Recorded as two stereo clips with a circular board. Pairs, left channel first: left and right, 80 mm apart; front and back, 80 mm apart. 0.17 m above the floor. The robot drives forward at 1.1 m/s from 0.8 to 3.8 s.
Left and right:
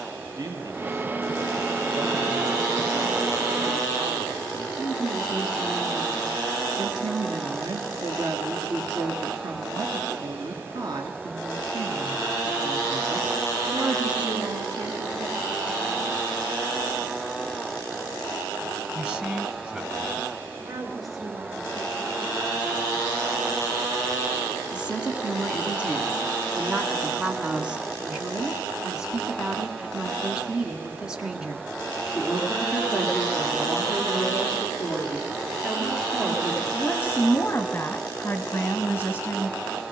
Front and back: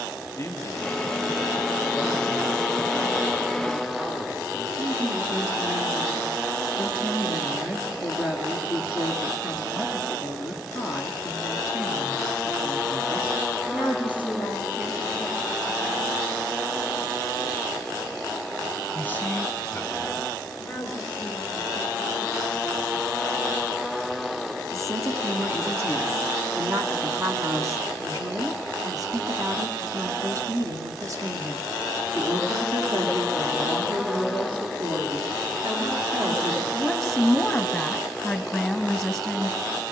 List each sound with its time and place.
0.4 s a man speaking: 50° right, 4 m; by 4.7 s 110° right, 3.5 m
4.8 s a woman speaking: straight behind, 6 m
6.8 s a woman speaking: 110° right, 2.5 m
13.7 s a woman speaking: 110° right, 5 m
18.9 s a man speaking: 30° right, 1.1 m
20.6 s a woman speaking: 75° right, 2.5 m
24.7 s a woman speaking: 160° right, 2 m
28.0 s a woman speaking: 165° right, 1.8 m
32.1 s a woman speaking: 175° left, 4 m
36.7 s a woman speaking: 90° left, 1.2 m